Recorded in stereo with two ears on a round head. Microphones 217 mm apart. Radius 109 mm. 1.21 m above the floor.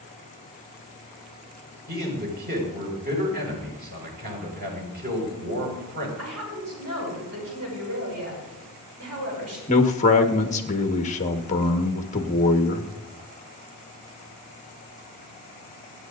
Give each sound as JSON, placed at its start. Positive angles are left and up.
{"t": 1.9, "sound": "a man speaking", "side_deg": -40, "distance_m": 5.5}
{"t": 6.2, "sound": "a woman speaking", "side_deg": -75, "distance_m": 8.0}
{"t": 9.7, "sound": "a man speaking", "side_deg": 30, "distance_m": 1.4}